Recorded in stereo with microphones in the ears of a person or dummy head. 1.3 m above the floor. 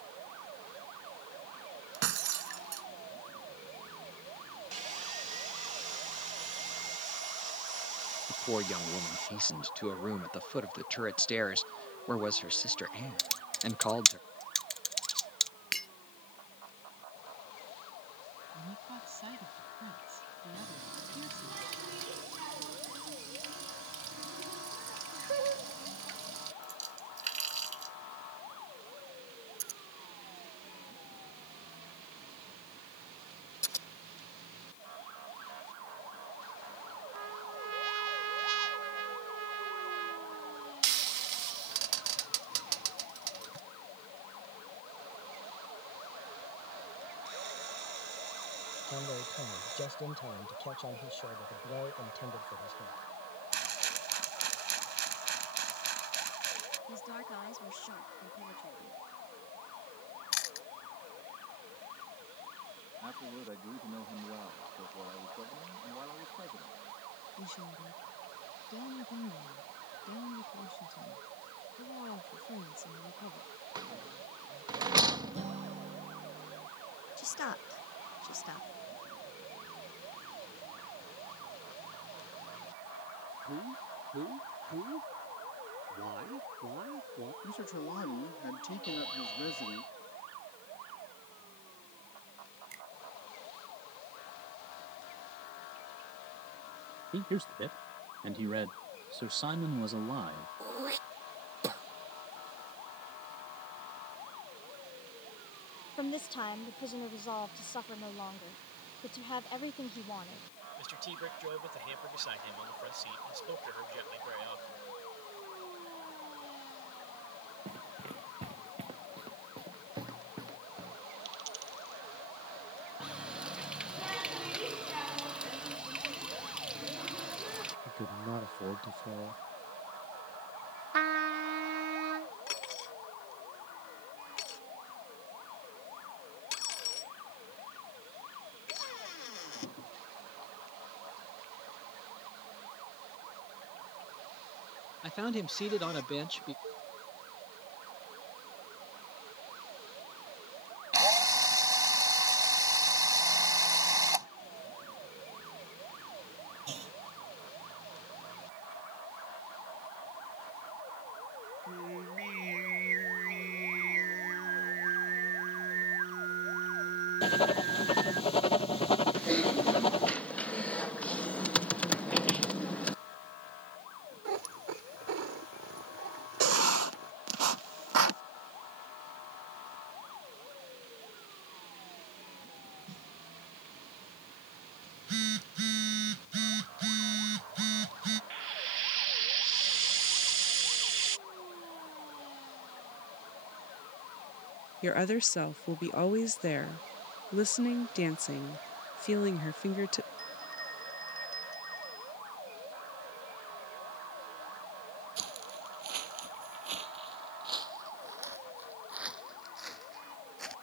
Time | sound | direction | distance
1.9 | breaking glass | 65° right (ahead or behind) | ?
4.7 | sawing | 40° right (ahead or behind) | ?
8.3 | a man speaking | 5° left (ahead or behind) | ?
13.2 | typing on a keyboard | centre (ahead or behind) | ?
15.7 | breaking glass | centre (ahead or behind) | ?
18.5 | a woman speaking | 30° right (ahead or behind) | ?
20.5 | a running tap | 65° right (ahead or behind) | ?
26.6 | a splash | 40° right (ahead or behind) | ?
29.6 | scissors | 55° right (ahead or behind) | ?
33.6 | scissors | 15° left (ahead or behind) | ?
37.1 | a trumpet | 85° right | ?
40.8 | frying | 55° right (ahead or behind) | ?
47.2 | a drill | 55° right (ahead or behind) | ?
48.9 | a man speaking | 30° left (ahead or behind) | ?
53.5 | a rattle | 55° right (ahead or behind) | ?
56.9 | a woman speaking | 55° left (ahead or behind) | ?
60.3 | chewing | 60° left (ahead or behind) | ?
63.0 | a man speaking | 10° right (ahead or behind) | ?
67.4 | a woman speaking | 60° left (ahead or behind) | ?
73.8 | a rattle | 20° right (ahead or behind) | ?
75.3 | a guitar | 35° right (ahead or behind) | ?
77.2 | a woman speaking | 75° left (ahead or behind) | ?
83.4 | a man speaking | 50° right (ahead or behind) | ?
87.4 | a man speaking | 65° left (ahead or behind) | ?
88.8 | a buzzer | 5° left (ahead or behind) | ?
92.7 | a finger snap | 50° right (ahead or behind) | ?
97.1 | a man speaking | 25° right (ahead or behind) | ?
100.6 | throat clearing | 15° right (ahead or behind) | ?
106.0 | a woman speaking | 20° left (ahead or behind) | ?
110.8 | a man speaking | 75° right (ahead or behind) | ?
117.7 | running footsteps | 35° right (ahead or behind) | ?
121.2 | a dropped coin | 60° right (ahead or behind) | ?
123.0 | a running tap | 5° right (ahead or behind) | ?
127.8 | a man speaking | 25° right (ahead or behind) | ?
130.9 | a trumpet | 55° right (ahead or behind) | ?
132.5 | cutlery clinking | 75° left (ahead or behind) | ?
138.8 | a squeak | 70° left (ahead or behind) | ?
145.0 | a man speaking | centre (ahead or behind) | ?
146.6 | a cowbell | 60° right (ahead or behind) | ?
150.9 | a drill | 15° right (ahead or behind) | ?
156.7 | a clunk | 30° right (ahead or behind) | ?
161.7 | singing | 40° right (ahead or behind) | ?
167.2 | writing | 25° left (ahead or behind) | ?
169.1 | typing on a keyboard | 5° left (ahead or behind) | ?
174.2 | a cat meowing | 60° right (ahead or behind) | ?
176.4 | writing | 80° right | ?
182.9 | a snare drum | 60° right (ahead or behind) | ?
184.8 | a phone buzzing | 80° right | ?
188.3 | frying | 65° right (ahead or behind) | ?
194.8 | a woman speaking | 35° left (ahead or behind) | ?
200.2 | a bell | 15° left (ahead or behind) | ?
205.2 | footsteps | 65° right (ahead or behind) | ?